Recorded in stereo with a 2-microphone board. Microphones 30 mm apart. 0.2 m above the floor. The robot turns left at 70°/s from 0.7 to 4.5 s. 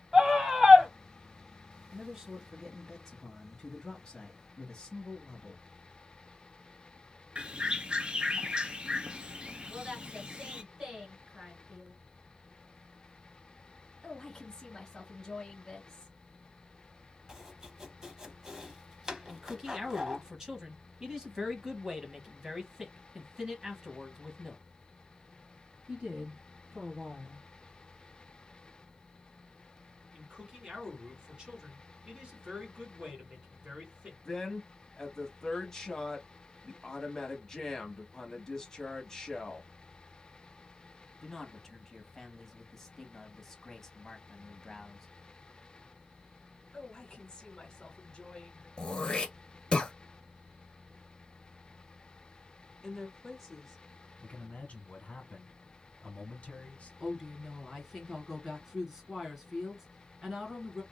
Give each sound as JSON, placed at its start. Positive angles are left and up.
{"t": 0.1, "sound": "a scream", "side_deg": -20, "distance_m": 1.3}
{"t": 1.9, "sound": "a man speaking", "side_deg": -20, "distance_m": 1.0}
{"t": 7.3, "sound": "a bird", "side_deg": -30, "distance_m": 0.5}
{"t": 9.7, "sound": "a woman speaking", "side_deg": -30, "distance_m": 1.8}
{"t": 14.0, "sound": "a woman speaking", "side_deg": 10, "distance_m": 1.2}
{"t": 17.3, "sound": "chopping", "side_deg": -20, "distance_m": 0.7}
{"t": 19.3, "sound": "a man speaking", "side_deg": -20, "distance_m": 1.0}
{"t": 25.9, "sound": "a woman speaking", "side_deg": -35, "distance_m": 1.1}
{"t": 30.1, "sound": "a man speaking", "side_deg": -35, "distance_m": 1.8}
{"t": 34.2, "sound": "a woman speaking", "side_deg": 20, "distance_m": 1.1}
{"t": 41.2, "sound": "a man speaking", "side_deg": 10, "distance_m": 1.0}
{"t": 46.7, "sound": "a woman speaking", "side_deg": 15, "distance_m": 1.4}
{"t": 48.8, "sound": "throat clearing", "side_deg": 30, "distance_m": 1.0}
{"t": 52.8, "sound": "a woman speaking", "side_deg": -5, "distance_m": 1.4}
{"t": 54.2, "sound": "a man speaking", "side_deg": 40, "distance_m": 1.5}
{"t": 57.0, "sound": "a woman speaking", "side_deg": -10, "distance_m": 2.0}